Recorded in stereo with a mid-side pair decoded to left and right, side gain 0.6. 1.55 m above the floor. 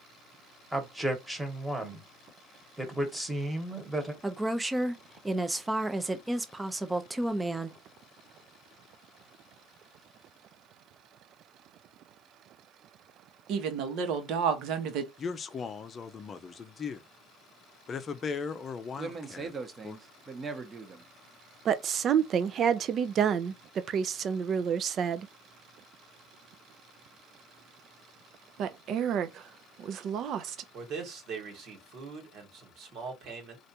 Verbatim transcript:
Objection one. It would seem that a, a grocer, in as far as it is possible to a man, even the little dogs under the... Your squaws are the mothers of deer. But if a bear or a wild Women say those things, but never do them. But something had to be done, the priests and the rulers said. But Eric was lost. For this they received food and some small payment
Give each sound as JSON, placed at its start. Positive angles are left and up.
{"t": 0.7, "sound": "a man speaking", "azimuth_deg": 0, "distance_m": 1.3}
{"t": 4.2, "sound": "a woman speaking", "azimuth_deg": -10, "distance_m": 0.6}
{"t": 13.5, "sound": "a woman speaking", "azimuth_deg": -65, "distance_m": 1.0}
{"t": 15.2, "sound": "a man speaking", "azimuth_deg": 40, "distance_m": 0.6}
{"t": 19.0, "sound": "a man speaking", "azimuth_deg": -25, "distance_m": 1.0}
{"t": 21.6, "sound": "a woman speaking", "azimuth_deg": -45, "distance_m": 0.5}
{"t": 28.6, "sound": "a woman speaking", "azimuth_deg": -55, "distance_m": 0.7}
{"t": 30.7, "sound": "a man speaking", "azimuth_deg": -60, "distance_m": 1.6}